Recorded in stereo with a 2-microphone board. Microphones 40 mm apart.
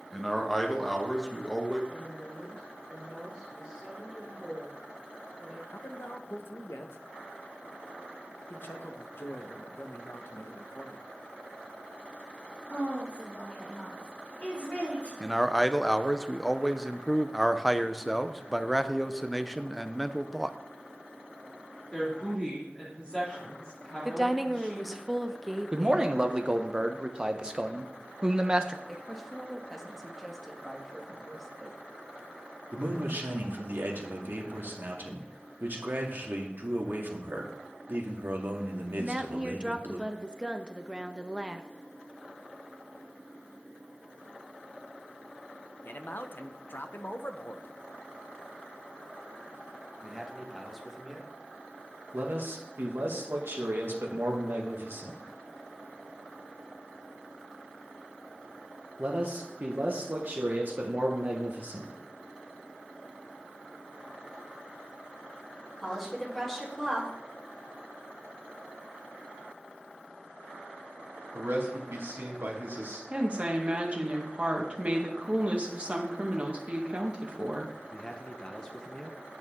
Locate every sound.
0.1 s a man speaking: 5° left (ahead or behind), 1.5 m
1.9 s a woman speaking: 10° left (ahead or behind), 3 m
5.7 s a man speaking: 80° left, 1.2 m
12.7 s a woman speaking: 55° left (ahead or behind), 3 m
15.2 s a man speaking: centre (ahead or behind), 0.6 m
21.9 s a woman speaking: 20° left (ahead or behind), 2.5 m
24.1 s a woman speaking: centre (ahead or behind), 0.8 m
25.7 s a man speaking: 20° right (ahead or behind), 0.8 m
28.9 s a woman speaking: centre (ahead or behind), 1.3 m
32.7 s a man speaking: 60° right (ahead or behind), 1.8 m
39.0 s a woman speaking: 20° right (ahead or behind), 0.8 m
45.9 s a man speaking: 60° left (ahead or behind), 0.7 m
50.0 s a man speaking: 5° right (ahead or behind), 1.4 m
52.1 s a man speaking: 70° right (ahead or behind), 1.8 m
59.0 s a man speaking: 50° right (ahead or behind), 1.1 m
65.8 s a woman speaking: 15° left (ahead or behind), 4 m
71.3 s a man speaking: 85° right, 2.5 m
73.1 s a woman speaking: 35° right (ahead or behind), 1.5 m
77.9 s a man speaking: 20° left (ahead or behind), 0.9 m